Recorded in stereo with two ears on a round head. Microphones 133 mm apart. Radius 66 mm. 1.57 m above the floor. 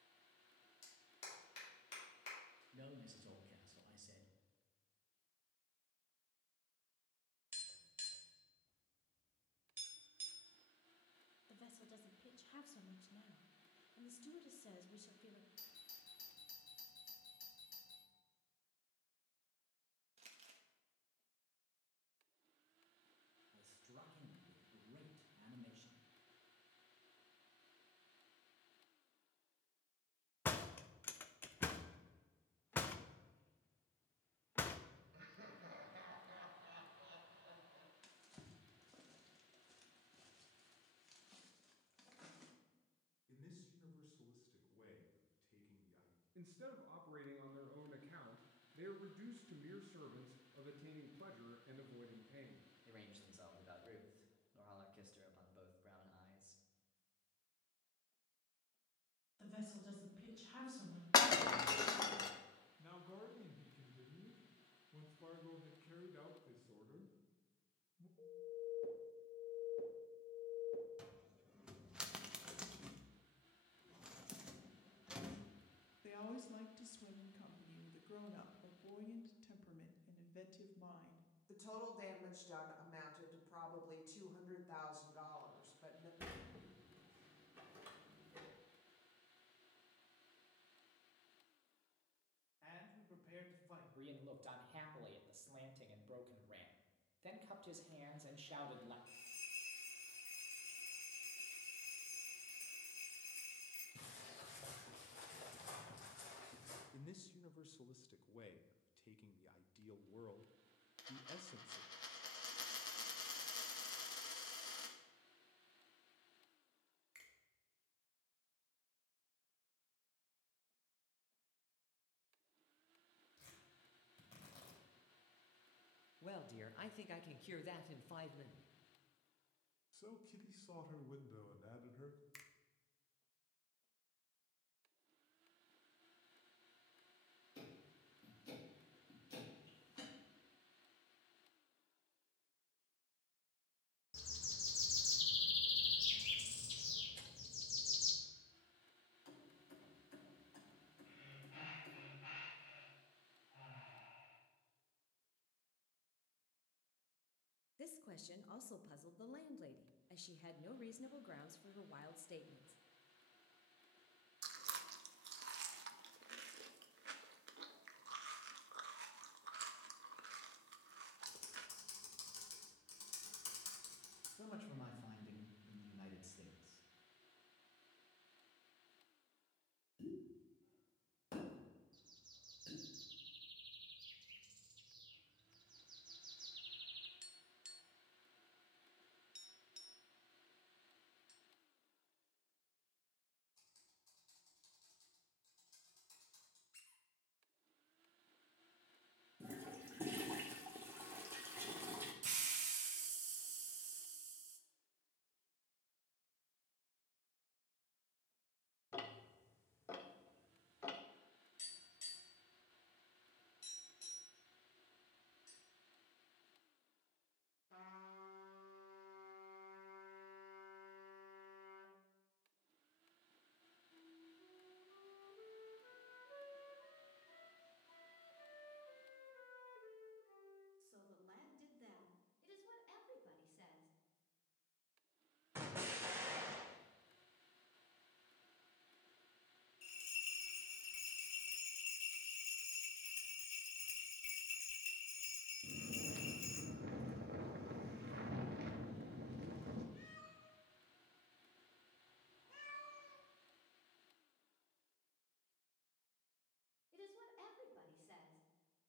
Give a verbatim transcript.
No, Missus Oldcastle, I said. The vessel doesn't pitch half so much now, and the stewardess says we shall feel it. I struck in with great animation. In this universalistic way of taking the idea, instead of operating on their own account, they are reduced to mere servants of attaining pleasure and avoiding pain. They ranged themselves about Ruth. Norhala kissed her upon both brown eyes. The vessel doesn't pitch half so much. Now guardian, he continued, once Fargo had carried out this order. They always liked to swim in company with a grown-up of buoyant temperament and inventive mind. The total damage done amounted to probably two hundred thousand dollars, but no... And we prepared to fight. Brian looked unhappily at the slanting and broken ramp, then cupped his hands and shouted loud. In this universalistic way of taking the ideal world, the essence of Well, dear, I think I can cure that in five minutes. So Kitty sought her window and added her... This question also puzzled the landlady, as she had no reasonable grounds for her wild statements. So much for my finding in the United States. So the lad did that. It is what everybody says. It is what everybody says.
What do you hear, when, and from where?
0.8 s a clap: 45° left (ahead or behind), 3 m
2.7 s a man speaking: 60° right (ahead or behind), 1.2 m
7.5 s tapping: 15° right (ahead or behind), 2 m
11.5 s a woman speaking: 40° left (ahead or behind), 0.9 m
15.6 s a doorbell: 70° left (ahead or behind), 2.5 m
20.2 s crumpling: 45° right (ahead or behind), 1.0 m
23.5 s a man speaking: 50° right (ahead or behind), 1.2 m
30.4 s a door slam: 15° left (ahead or behind), 0.5 m
35.1 s laughter: 70° right (ahead or behind), 1.4 m
38.0 s a drawer: centre (ahead or behind), 1.2 m
43.3 s a man speaking: 85° left, 3 m
46.4 s a man speaking: 80° right, 0.7 m
52.9 s a man speaking: 10° right (ahead or behind), 1.5 m
59.4 s a woman speaking: centre (ahead or behind), 3 m
61.1 s breaking glass: 25° left (ahead or behind), 0.8 m
62.8 s a man speaking: 5° left (ahead or behind), 1.1 m
68.2 s an alarm: 65° left (ahead or behind), 1.6 m
71.0 s a cupboard door: 5° right (ahead or behind), 0.8 m
76.0 s a woman speaking: 55° left (ahead or behind), 0.9 m
81.5 s a woman speaking: 20° left (ahead or behind), 1.8 m
86.2 s a sliding door: 15° right (ahead or behind), 1.3 m
92.6 s a man speaking: 15° left (ahead or behind), 3 m
94.0 s a man speaking: 40° right (ahead or behind), 1.1 m
99.1 s a bell: 20° left (ahead or behind), 2.5 m
104.0 s footsteps: 45° left (ahead or behind), 2.5 m; by 106.8 s 55° left (ahead or behind), 3 m
106.9 s a man speaking: 35° left (ahead or behind), 0.6 m
111.0 s a dropped coin: 30° left (ahead or behind), 1.1 m
117.2 s a finger snap: 5° right (ahead or behind), 1.6 m
123.4 s tearing paper: 40° left (ahead or behind), 3 m
126.2 s a man speaking: 50° left (ahead or behind), 0.7 m
129.9 s a man speaking: 30° left (ahead or behind), 0.8 m
132.3 s a finger snap: centre (ahead or behind), 0.7 m
137.6 s ticking: 30° left (ahead or behind), 3.5 m
144.1 s a bird: 40° left (ahead or behind), 1.5 m
147.2 s tearing paper: 60° right (ahead or behind), 1.5 m
149.2 s keys jangling: 70° left (ahead or behind), 2 m
151.1 s breathing: 45° left (ahead or behind), 3 m
157.8 s a woman speaking: 65° left (ahead or behind), 0.7 m
164.4 s chewing: 80° right, 0.5 m
171.3 s typing on a keyboard: 40° left (ahead or behind), 1.7 m
174.4 s a man speaking: 45° left (ahead or behind), 1.9 m
180.0 s a pop: 55° left (ahead or behind), 4 m
181.9 s a bird: 30° right (ahead or behind), 0.8 m
187.2 s tapping: 5° right (ahead or behind), 0.5 m
193.6 s typing on a keyboard: 30° left (ahead or behind), 3.5 m
196.7 s a squeak: 20° left (ahead or behind), 1.5 m
199.4 s a toilet flushing: 15° right (ahead or behind), 0.9 m
202.2 s a hiss: 50° right (ahead or behind), 0.8 m
208.9 s ticking: 15° left (ahead or behind), 0.7 m
211.6 s tapping: 20° left (ahead or behind), 4 m
217.7 s a trumpet: 70° left (ahead or behind), 2 m
223.9 s a flute: 45° left (ahead or behind), 2.5 m
230.8 s a woman speaking: 60° right (ahead or behind), 1.7 m
232.4 s a woman speaking: 70° left (ahead or behind), 2 m
235.6 s an explosion: 15° right (ahead or behind), 0.9 m
239.8 s a bell: 50° left (ahead or behind), 1.2 m
245.6 s snoring: 70° right (ahead or behind), 0.9 m
249.9 s a cat meowing: 50° left (ahead or behind), 3.5 m
256.9 s a woman speaking: 20° left (ahead or behind), 4 m